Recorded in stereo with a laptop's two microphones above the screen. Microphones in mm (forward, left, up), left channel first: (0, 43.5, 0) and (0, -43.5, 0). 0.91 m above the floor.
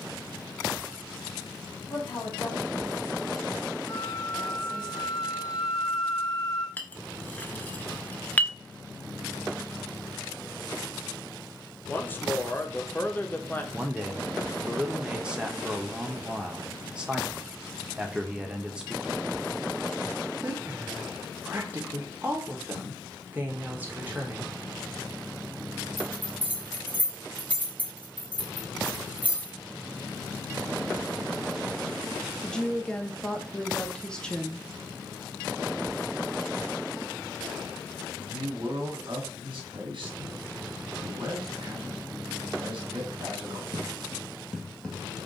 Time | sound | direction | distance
1.9 | a woman speaking | 50° left (ahead or behind) | 2.5 m
3.9 | a flute | 55° left (ahead or behind) | 1.9 m
6.8 | a clink | 20° left (ahead or behind) | 0.6 m
11.9 | a man speaking | 20° left (ahead or behind) | 0.6 m
13.7 | a man speaking | 10° right (ahead or behind) | 0.7 m
20.4 | a woman speaking | 20° right (ahead or behind) | 0.8 m
26.0 | a bell | 20° right (ahead or behind) | 0.7 m
32.4 | a woman speaking | 10° left (ahead or behind) | 0.7 m
38.1 | a man speaking | 70° right (ahead or behind) | 2.0 m
43.7 | footsteps | 35° right (ahead or behind) | 1.1 m